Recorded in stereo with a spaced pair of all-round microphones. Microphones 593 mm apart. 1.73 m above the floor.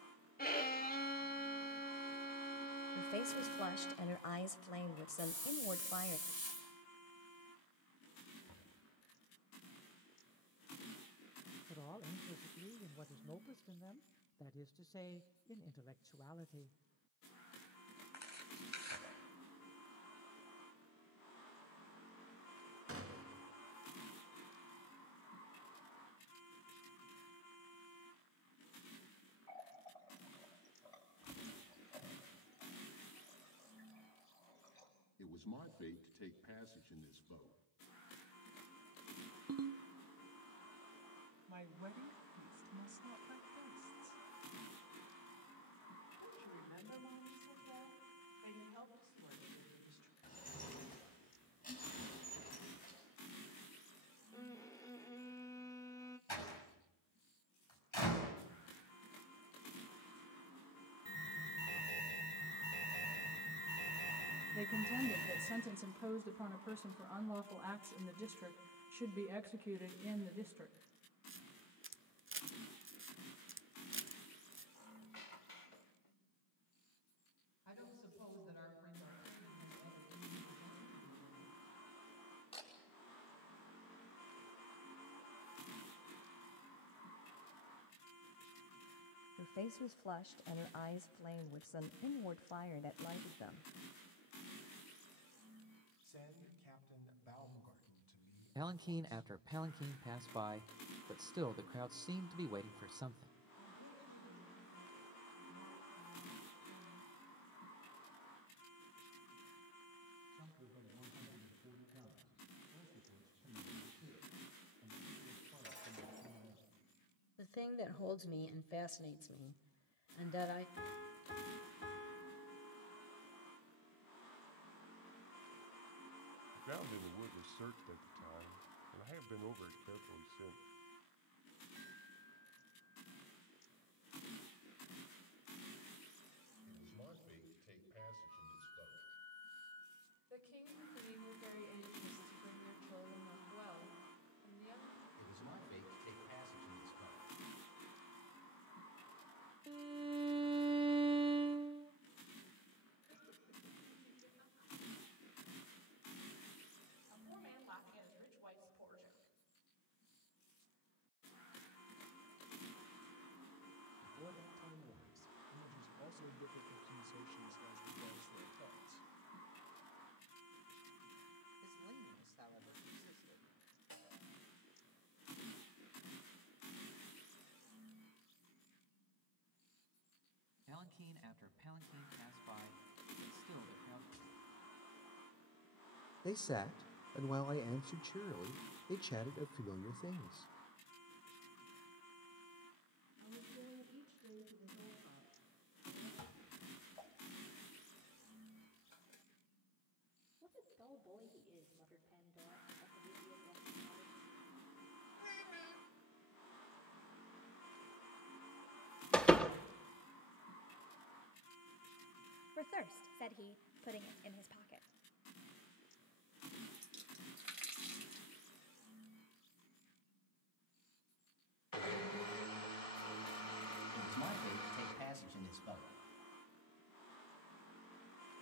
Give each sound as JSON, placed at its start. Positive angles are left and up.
{"t": 0.4, "sound": "a violin", "side_deg": 15, "distance_m": 1.7}
{"t": 3.0, "sound": "a woman speaking", "side_deg": 70, "distance_m": 1.4}
{"t": 5.2, "sound": "a hiss", "side_deg": 75, "distance_m": 6.5}
{"t": 8.5, "sound": "knocking", "side_deg": 50, "distance_m": 4.5}
{"t": 11.7, "sound": "a man speaking", "side_deg": 5, "distance_m": 0.8}
{"t": 18.1, "sound": "tearing paper", "side_deg": 25, "distance_m": 5.0}
{"t": 22.9, "sound": "a gunshot", "side_deg": -20, "distance_m": 2.0}
{"t": 29.5, "sound": "a running tap", "side_deg": 75, "distance_m": 6.5}
{"t": 35.2, "sound": "a man speaking", "side_deg": 40, "distance_m": 2.0}
{"t": 39.5, "sound": "a ringtone", "side_deg": -25, "distance_m": 0.8}
{"t": 41.5, "sound": "a woman speaking", "side_deg": -50, "distance_m": 2.5}
{"t": 46.2, "sound": "a woman speaking", "side_deg": 50, "distance_m": 7.0}
{"t": 50.2, "sound": "dishes clattering", "side_deg": 15, "distance_m": 9.0}
{"t": 54.3, "sound": "a violin", "side_deg": 5, "distance_m": 1.1}
{"t": 56.3, "sound": "a door slam", "side_deg": 50, "distance_m": 7.0}
{"t": 61.0, "sound": "an alarm", "side_deg": 10, "distance_m": 10.0}
{"t": 64.5, "sound": "a woman speaking", "side_deg": -5, "distance_m": 3.0}
{"t": 71.3, "sound": "a camera shutter", "side_deg": -20, "distance_m": 0.6}
{"t": 74.8, "sound": "a squeak", "side_deg": 60, "distance_m": 1.9}
{"t": 77.7, "sound": "a woman speaking", "side_deg": 45, "distance_m": 8.0}
{"t": 82.5, "sound": "a camera shutter", "side_deg": 10, "distance_m": 5.5}
{"t": 89.4, "sound": "a woman speaking", "side_deg": 55, "distance_m": 0.7}
{"t": 96.0, "sound": "a man speaking", "side_deg": 75, "distance_m": 4.5}
{"t": 98.5, "sound": "a man speaking", "side_deg": -5, "distance_m": 0.9}
{"t": 103.6, "sound": "a woman speaking", "side_deg": 40, "distance_m": 8.0}
{"t": 110.3, "sound": "a man speaking", "side_deg": -5, "distance_m": 9.5}
{"t": 115.6, "sound": "breaking glass", "side_deg": -20, "distance_m": 8.5}
{"t": 117.4, "sound": "a woman speaking", "side_deg": 80, "distance_m": 1.3}
{"t": 120.8, "sound": "a piano", "side_deg": 20, "distance_m": 1.6}
{"t": 126.5, "sound": "a man speaking", "side_deg": -60, "distance_m": 0.8}
{"t": 131.8, "sound": "a chime", "side_deg": 55, "distance_m": 7.5}
{"t": 136.7, "sound": "a man speaking", "side_deg": 80, "distance_m": 7.5}
{"t": 138.0, "sound": "a flute", "side_deg": -20, "distance_m": 1.3}
{"t": 140.3, "sound": "a woman speaking", "side_deg": 80, "distance_m": 7.5}
{"t": 145.2, "sound": "a man speaking", "side_deg": 35, "distance_m": 6.0}
{"t": 149.7, "sound": "a violin", "side_deg": -10, "distance_m": 0.8}
{"t": 153.1, "sound": "laughter", "side_deg": 20, "distance_m": 6.5}
{"t": 157.1, "sound": "a woman speaking", "side_deg": 45, "distance_m": 8.0}
{"t": 164.0, "sound": "a man speaking", "side_deg": -5, "distance_m": 3.5}
{"t": 165.5, "sound": "a man speaking", "side_deg": -70, "distance_m": 2.5}
{"t": 171.6, "sound": "a man speaking", "side_deg": -70, "distance_m": 3.5}
{"t": 173.9, "sound": "a snare drum", "side_deg": -35, "distance_m": 2.5}
{"t": 180.7, "sound": "a man speaking", "side_deg": -40, "distance_m": 1.9}
{"t": 184.1, "sound": "tapping", "side_deg": 55, "distance_m": 9.5}
{"t": 186.2, "sound": "a man speaking", "side_deg": 5, "distance_m": 1.0}
{"t": 193.2, "sound": "a woman speaking", "side_deg": -25, "distance_m": 4.0}
{"t": 196.2, "sound": "dishes clattering", "side_deg": 45, "distance_m": 1.4}
{"t": 200.4, "sound": "a woman speaking", "side_deg": 0, "distance_m": 4.5}
{"t": 205.2, "sound": "a child speaking", "side_deg": 50, "distance_m": 1.6}
{"t": 209.1, "sound": "a door slam", "side_deg": 0, "distance_m": 1.8}
{"t": 212.6, "sound": "a woman speaking", "side_deg": 15, "distance_m": 0.9}
{"t": 216.7, "sound": "a splash", "side_deg": -60, "distance_m": 3.0}
{"t": 221.7, "sound": "a blender", "side_deg": 75, "distance_m": 5.5}
{"t": 223.9, "sound": "a man speaking", "side_deg": 55, "distance_m": 3.5}